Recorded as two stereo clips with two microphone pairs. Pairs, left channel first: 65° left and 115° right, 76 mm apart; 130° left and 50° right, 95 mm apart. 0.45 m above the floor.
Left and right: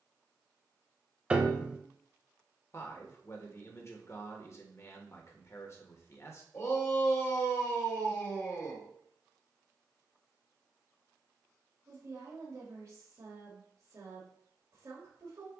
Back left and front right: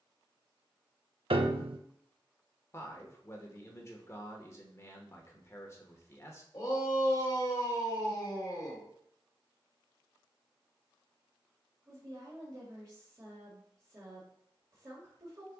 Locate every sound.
1.3 s a piano: 40° right, 0.5 m
2.7 s a man speaking: 90° left, 1.0 m
6.5 s a shout: 95° left, 1.8 m
11.9 s a woman speaking: 90° right, 1.4 m